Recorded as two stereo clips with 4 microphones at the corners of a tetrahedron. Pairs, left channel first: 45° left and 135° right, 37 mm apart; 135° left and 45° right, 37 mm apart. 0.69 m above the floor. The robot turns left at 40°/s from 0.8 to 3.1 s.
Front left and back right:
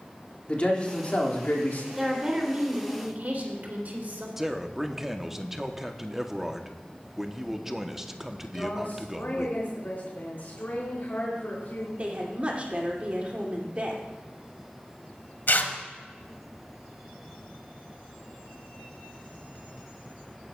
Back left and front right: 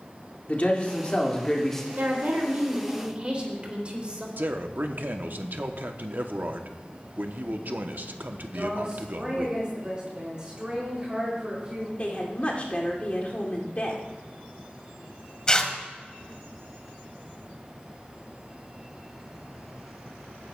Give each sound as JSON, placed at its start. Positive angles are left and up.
{"t": 0.5, "sound": "a man speaking", "azimuth_deg": 95, "distance_m": 1.9}
{"t": 2.0, "sound": "a woman speaking", "azimuth_deg": -55, "distance_m": 2.5}
{"t": 4.4, "sound": "a man speaking", "azimuth_deg": -55, "distance_m": 0.9}
{"t": 8.5, "sound": "a woman speaking", "azimuth_deg": 15, "distance_m": 3.0}
{"t": 12.0, "sound": "a woman speaking", "azimuth_deg": 180, "distance_m": 2.0}
{"t": 15.5, "sound": "tearing paper", "azimuth_deg": 70, "distance_m": 1.0}